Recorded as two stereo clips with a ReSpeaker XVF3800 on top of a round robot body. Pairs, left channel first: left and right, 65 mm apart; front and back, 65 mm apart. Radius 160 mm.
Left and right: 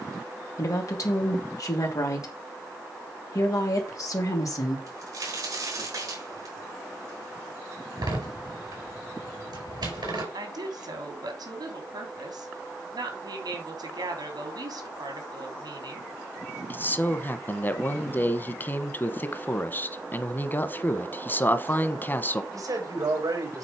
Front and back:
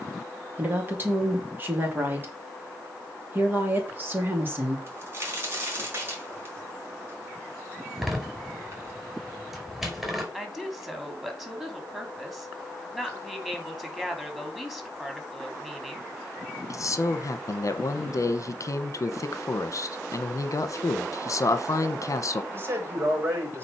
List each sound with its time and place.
0.6 s a woman speaking: 120° left, 2.5 m
4.9 s a crack: 125° right, 4 m
8.0 s a door slam: 95° right, 5 m
10.3 s a woman speaking: 95° right, 3 m
16.7 s a man speaking: 30° left, 1.3 m
22.5 s a man speaking: 125° right, 5.5 m